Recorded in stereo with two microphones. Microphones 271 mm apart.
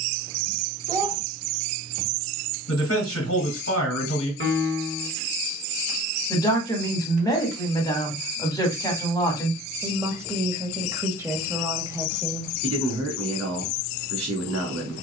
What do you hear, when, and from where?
0.9 s a child speaking: 10° right (ahead or behind), 0.7 m
2.7 s a man speaking: 55° left (ahead or behind), 2.5 m
4.4 s a piano: 50° right (ahead or behind), 1.5 m
6.3 s a woman speaking: 15° left (ahead or behind), 1.9 m
9.8 s a woman speaking: 10° right (ahead or behind), 1.3 m
12.6 s a man speaking: 65° right (ahead or behind), 2.5 m